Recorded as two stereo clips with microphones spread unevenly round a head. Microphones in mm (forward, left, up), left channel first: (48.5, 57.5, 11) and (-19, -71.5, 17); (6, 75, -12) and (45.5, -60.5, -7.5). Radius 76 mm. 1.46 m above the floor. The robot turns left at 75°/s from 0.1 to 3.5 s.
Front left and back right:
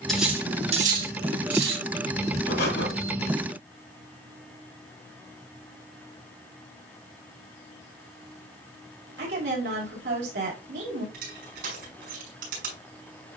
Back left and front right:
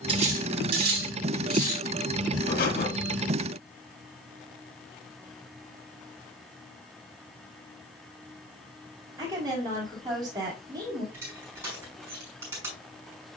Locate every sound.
0.1 s cutlery clinking: 25° right, 2 m; by 1.8 s 155° right, 2 m
2.5 s breathing: 120° left, 4.5 m; by 2.9 s 85° left, 4.5 m
9.2 s a woman speaking: 140° right, 4 m
11.1 s crushing: 150° right, 5 m